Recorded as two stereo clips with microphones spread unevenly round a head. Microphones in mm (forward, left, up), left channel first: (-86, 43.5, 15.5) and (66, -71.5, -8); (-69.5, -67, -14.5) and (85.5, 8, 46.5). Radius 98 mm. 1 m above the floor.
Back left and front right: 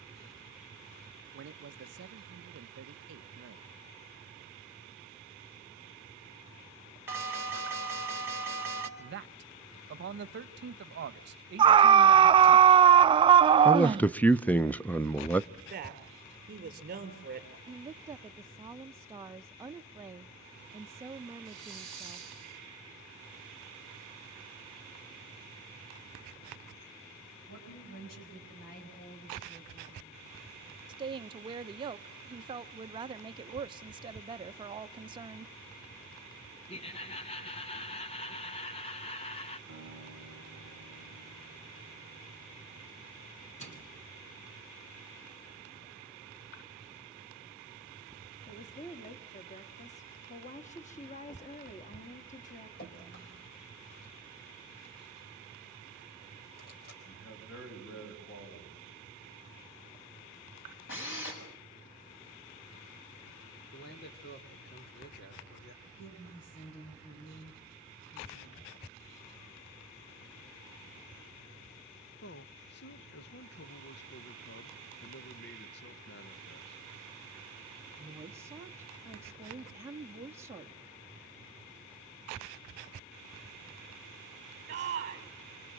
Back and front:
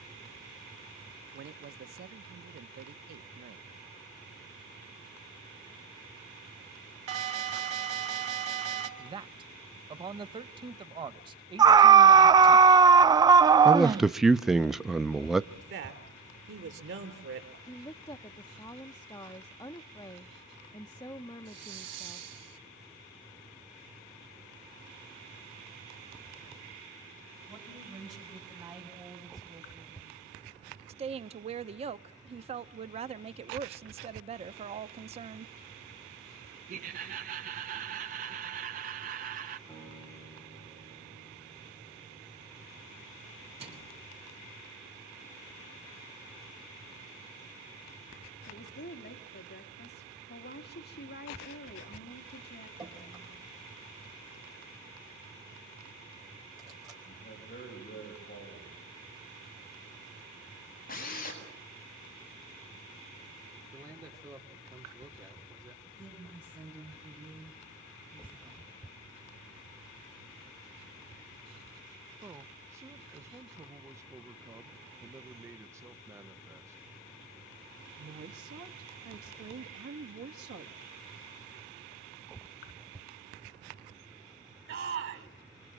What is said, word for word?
When it was the seven hundred thirty-eighth Night, That, upon the thirteenth of August, eighteen nineteen... I left a few things unmolested. That, he was known for it. He looked up at the solemn stars, unafraid, and so murmured to himself, "What new wrench is it that I hold is breaking?" Staying to wear the yoke, he felt would rather make it worse instead of better for all concerned. It was very late for breakfast, for why should she rise early only to dread the morning? You have very rare qualities. The line that Philip had come to look at was that "Forgive my sending for you, Isabel." Oh, soon as one trouble was overcome, another made itself manifest. Moissart? I exclaimed, and Moissart. Die!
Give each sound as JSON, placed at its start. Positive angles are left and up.
{"t": 1.3, "sound": "a man speaking", "azimuth_deg": -10, "distance_m": 0.6}
{"t": 7.1, "sound": "an alarm", "azimuth_deg": 40, "distance_m": 3.5}
{"t": 9.0, "sound": "a man speaking", "azimuth_deg": -45, "distance_m": 0.9}
{"t": 11.6, "sound": "a scream", "azimuth_deg": -55, "distance_m": 0.5}
{"t": 13.7, "sound": "a man speaking", "azimuth_deg": -130, "distance_m": 0.6}
{"t": 15.5, "sound": "a man speaking", "azimuth_deg": 10, "distance_m": 4.5}
{"t": 17.7, "sound": "a woman speaking", "azimuth_deg": -105, "distance_m": 0.5}
{"t": 21.4, "sound": "a hiss", "azimuth_deg": 55, "distance_m": 5.5}
{"t": 27.5, "sound": "a woman speaking", "azimuth_deg": 100, "distance_m": 6.5}
{"t": 30.9, "sound": "a woman speaking", "azimuth_deg": -35, "distance_m": 0.6}
{"t": 36.7, "sound": "laughter", "azimuth_deg": 80, "distance_m": 0.8}
{"t": 39.7, "sound": "a guitar", "azimuth_deg": 120, "distance_m": 9.5}
{"t": 43.6, "sound": "a microwave", "azimuth_deg": 85, "distance_m": 7.0}
{"t": 48.5, "sound": "a woman speaking", "azimuth_deg": -165, "distance_m": 1.7}
{"t": 52.8, "sound": "dripping", "azimuth_deg": 100, "distance_m": 5.0}
{"t": 57.0, "sound": "a man speaking", "azimuth_deg": 160, "distance_m": 7.0}
{"t": 60.9, "sound": "a drill", "azimuth_deg": 165, "distance_m": 8.0}
{"t": 63.7, "sound": "a man speaking", "azimuth_deg": 100, "distance_m": 2.5}
{"t": 65.8, "sound": "a woman speaking", "azimuth_deg": 110, "distance_m": 9.5}
{"t": 72.2, "sound": "a man speaking", "azimuth_deg": 110, "distance_m": 0.6}
{"t": 78.0, "sound": "a woman speaking", "azimuth_deg": 35, "distance_m": 1.8}
{"t": 84.7, "sound": "a shout", "azimuth_deg": 15, "distance_m": 4.5}